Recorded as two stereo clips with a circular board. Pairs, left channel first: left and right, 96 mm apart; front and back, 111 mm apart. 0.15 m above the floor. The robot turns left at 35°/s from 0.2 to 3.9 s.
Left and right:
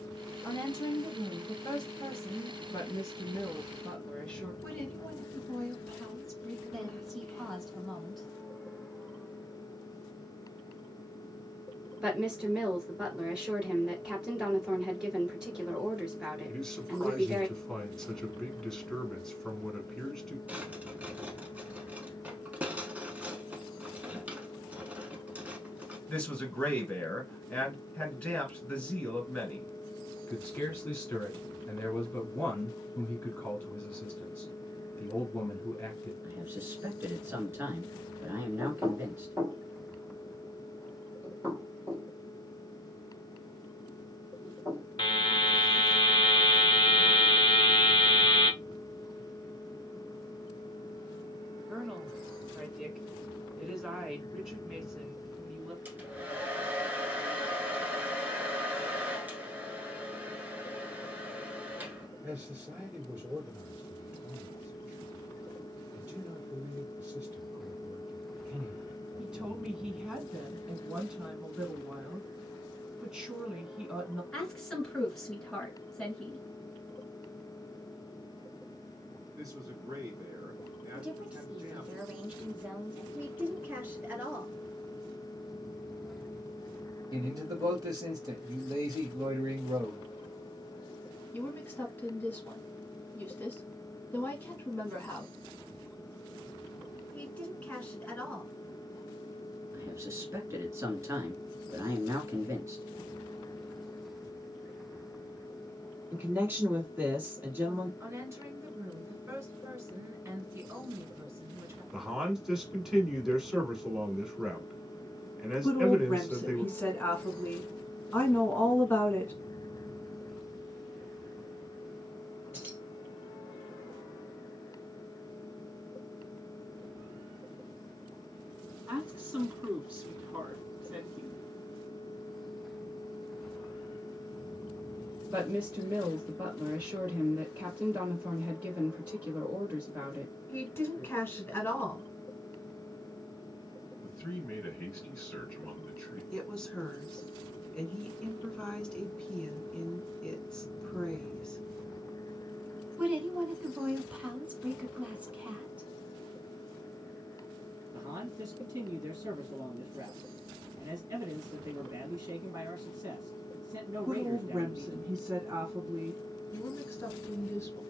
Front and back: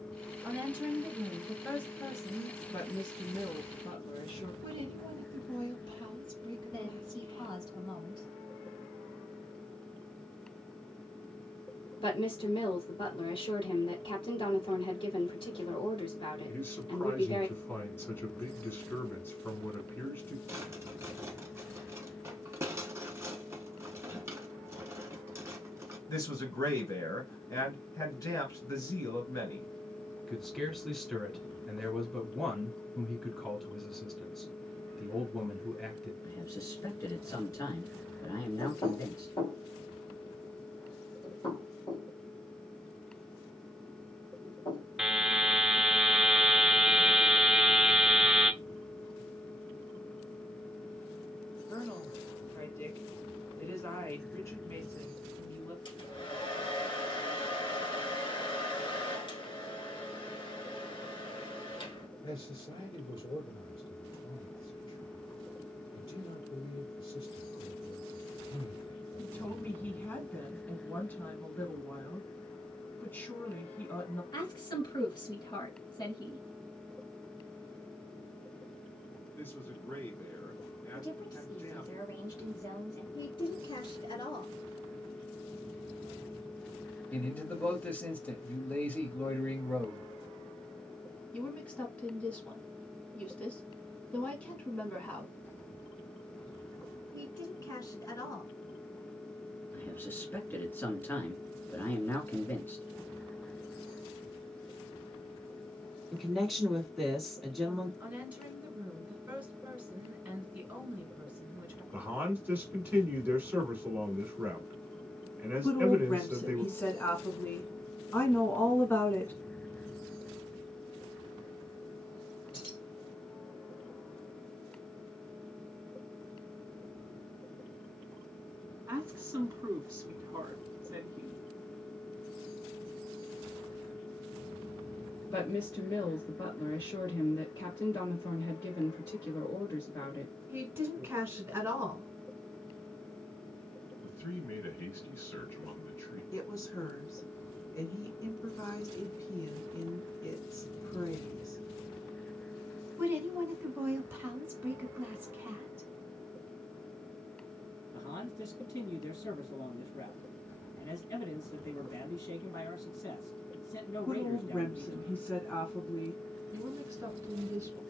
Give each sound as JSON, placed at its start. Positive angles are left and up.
{"t": 0.4, "sound": "a woman speaking", "azimuth_deg": 120, "distance_m": 1.9}
{"t": 2.7, "sound": "a woman speaking", "azimuth_deg": 55, "distance_m": 1.8}
{"t": 4.6, "sound": "a woman speaking", "azimuth_deg": 5, "distance_m": 2.0}
{"t": 6.7, "sound": "a woman speaking", "azimuth_deg": 0, "distance_m": 1.4}
{"t": 12.0, "sound": "a woman speaking", "azimuth_deg": -10, "distance_m": 2.0}
{"t": 16.5, "sound": "a man speaking", "azimuth_deg": 15, "distance_m": 1.0}
{"t": 20.5, "sound": "a drawer", "azimuth_deg": -145, "distance_m": 0.7}
{"t": 26.1, "sound": "a man speaking", "azimuth_deg": 25, "distance_m": 1.5}
{"t": 30.3, "sound": "a man speaking", "azimuth_deg": 80, "distance_m": 1.4}
{"t": 36.2, "sound": "a man speaking", "azimuth_deg": -35, "distance_m": 1.8}
{"t": 38.6, "sound": "knocking", "azimuth_deg": -35, "distance_m": 2.0}
{"t": 45.0, "sound": "a buzzer", "azimuth_deg": 95, "distance_m": 0.5}
{"t": 51.7, "sound": "a woman speaking", "azimuth_deg": -10, "distance_m": 1.3}
{"t": 55.9, "sound": "a hair dryer", "azimuth_deg": -25, "distance_m": 1.1}
{"t": 62.2, "sound": "a man speaking", "azimuth_deg": -25, "distance_m": 2.5}
{"t": 69.2, "sound": "a woman speaking", "azimuth_deg": -25, "distance_m": 1.1}
{"t": 74.3, "sound": "a woman speaking", "azimuth_deg": 10, "distance_m": 2.0}
{"t": 79.3, "sound": "a man speaking", "azimuth_deg": -60, "distance_m": 1.9}
{"t": 80.9, "sound": "a woman speaking", "azimuth_deg": -20, "distance_m": 1.9}
{"t": 83.1, "sound": "a woman speaking", "azimuth_deg": -25, "distance_m": 2.0}
{"t": 87.1, "sound": "a man speaking", "azimuth_deg": -65, "distance_m": 1.4}
{"t": 91.3, "sound": "a woman speaking", "azimuth_deg": 60, "distance_m": 1.4}
{"t": 97.1, "sound": "a woman speaking", "azimuth_deg": 25, "distance_m": 1.6}
{"t": 99.7, "sound": "a man speaking", "azimuth_deg": -55, "distance_m": 1.3}
{"t": 106.1, "sound": "a woman speaking", "azimuth_deg": -90, "distance_m": 1.5}
{"t": 108.0, "sound": "a woman speaking", "azimuth_deg": -120, "distance_m": 1.8}
{"t": 111.9, "sound": "a man speaking", "azimuth_deg": -165, "distance_m": 1.1}
{"t": 115.6, "sound": "a woman speaking", "azimuth_deg": 50, "distance_m": 1.2}
{"t": 122.5, "sound": "keys jangling", "azimuth_deg": -25, "distance_m": 2.0}
{"t": 128.9, "sound": "a woman speaking", "azimuth_deg": -140, "distance_m": 1.7}
{"t": 135.3, "sound": "a woman speaking", "azimuth_deg": -30, "distance_m": 1.8}
{"t": 140.5, "sound": "a woman speaking", "azimuth_deg": 135, "distance_m": 1.3}
{"t": 144.0, "sound": "a man speaking", "azimuth_deg": 25, "distance_m": 1.8}
{"t": 146.3, "sound": "a woman speaking", "azimuth_deg": 20, "distance_m": 1.2}
{"t": 153.0, "sound": "a woman speaking", "azimuth_deg": -140, "distance_m": 1.3}
{"t": 157.9, "sound": "a man speaking", "azimuth_deg": -50, "distance_m": 1.9}
{"t": 164.1, "sound": "a woman speaking", "azimuth_deg": -65, "distance_m": 2.0}
{"t": 166.5, "sound": "a woman speaking", "azimuth_deg": 135, "distance_m": 1.3}